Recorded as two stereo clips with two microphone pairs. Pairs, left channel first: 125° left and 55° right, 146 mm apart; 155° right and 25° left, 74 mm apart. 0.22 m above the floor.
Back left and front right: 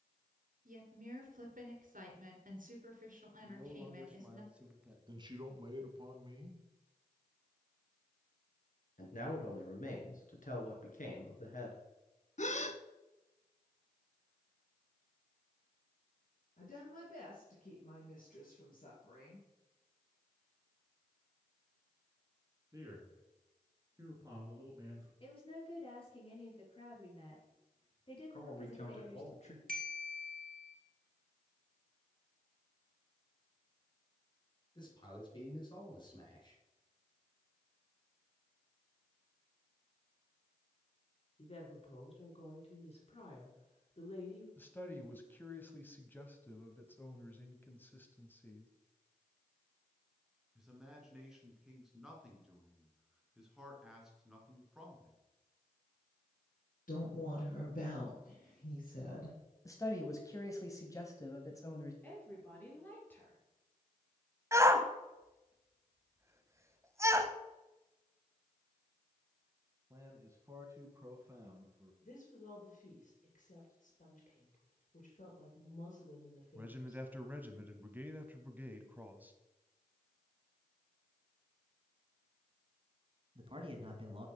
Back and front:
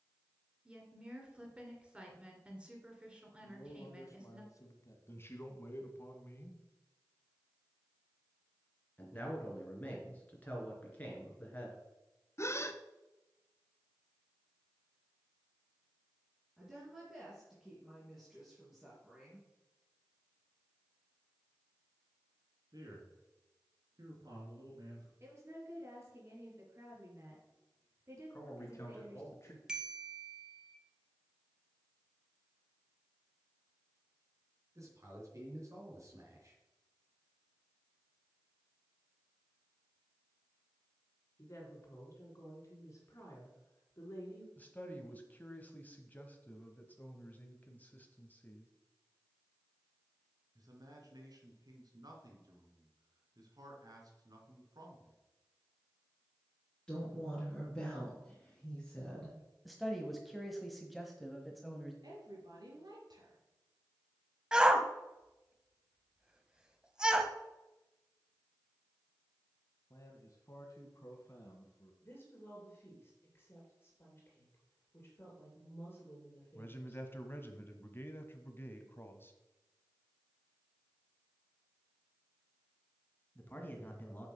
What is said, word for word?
Yet mere flippant excitement and superficial You no longer entertainment is not. smile sympathetically. Then she don't lay it upon me? And now it only remains to tell what became of the head. I've done my best to keep my mistress from suffering. There. Hereupon the little man It was no good asking any of the crowd we met. They didn't Call look me as if they Count it understood. bullshit. This pilot's getting us all to smash. Davenport and going to Miss Pryor. The lady. The study was curiously suggestive of its owner's inconsistency. His imagination paints nothing to him. His heart asks nothing from him. Don't want her about, he said. The study was curiously suggestive of its owner's. Everybody liked her. Ah! Ah! Plan is far too profound for. This beloved feast, except sponge cake, which felt like muslin in the face. Regiment after regiment and brigade after brigade crossed. The party had not been long.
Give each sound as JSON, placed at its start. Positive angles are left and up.
{"t": 0.7, "sound": "a woman speaking", "azimuth_deg": -45, "distance_m": 2.5}
{"t": 3.4, "sound": "a man speaking", "azimuth_deg": -135, "distance_m": 1.7}
{"t": 5.1, "sound": "a man speaking", "azimuth_deg": -105, "distance_m": 1.8}
{"t": 9.0, "sound": "a man speaking", "azimuth_deg": 140, "distance_m": 3.0}
{"t": 12.4, "sound": "a gasp", "azimuth_deg": 155, "distance_m": 0.7}
{"t": 16.6, "sound": "a woman speaking", "azimuth_deg": 105, "distance_m": 4.0}
{"t": 22.7, "sound": "a man speaking", "azimuth_deg": 10, "distance_m": 3.5}
{"t": 25.2, "sound": "a woman speaking", "azimuth_deg": 75, "distance_m": 4.0}
{"t": 28.3, "sound": "a man speaking", "azimuth_deg": 155, "distance_m": 3.5}
{"t": 29.7, "sound": "a bell", "azimuth_deg": -55, "distance_m": 1.9}
{"t": 34.8, "sound": "a man speaking", "azimuth_deg": 70, "distance_m": 4.0}
{"t": 41.4, "sound": "a woman speaking", "azimuth_deg": 165, "distance_m": 3.5}
{"t": 44.6, "sound": "a man speaking", "azimuth_deg": -175, "distance_m": 1.1}
{"t": 50.5, "sound": "a man speaking", "azimuth_deg": 30, "distance_m": 3.0}
{"t": 56.9, "sound": "a woman speaking", "azimuth_deg": 125, "distance_m": 3.5}
{"t": 59.6, "sound": "a man speaking", "azimuth_deg": 115, "distance_m": 1.2}
{"t": 62.0, "sound": "a woman speaking", "azimuth_deg": 45, "distance_m": 4.0}
{"t": 64.5, "sound": "a shout", "azimuth_deg": -30, "distance_m": 1.0}
{"t": 69.9, "sound": "a man speaking", "azimuth_deg": -115, "distance_m": 1.5}
{"t": 72.0, "sound": "a woman speaking", "azimuth_deg": 150, "distance_m": 4.0}
{"t": 76.5, "sound": "a man speaking", "azimuth_deg": -120, "distance_m": 1.2}
{"t": 83.3, "sound": "a man speaking", "azimuth_deg": -95, "distance_m": 2.0}